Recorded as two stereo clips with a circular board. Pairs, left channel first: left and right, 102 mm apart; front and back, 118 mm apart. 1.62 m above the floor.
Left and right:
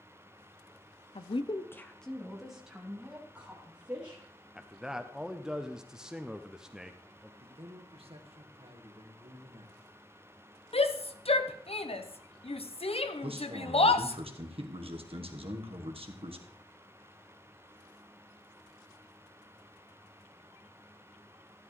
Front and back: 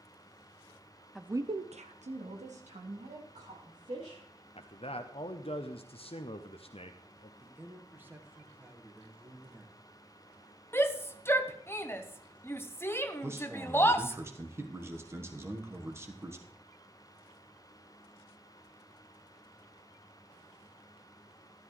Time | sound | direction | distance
1.1 | a woman speaking | 90° left | 0.5 m
4.5 | a man speaking | 10° right | 0.6 m
7.4 | a man speaking | 110° right | 1.5 m
10.7 | a shout | 70° left | 0.8 m
13.2 | a man speaking | 110° right | 1.2 m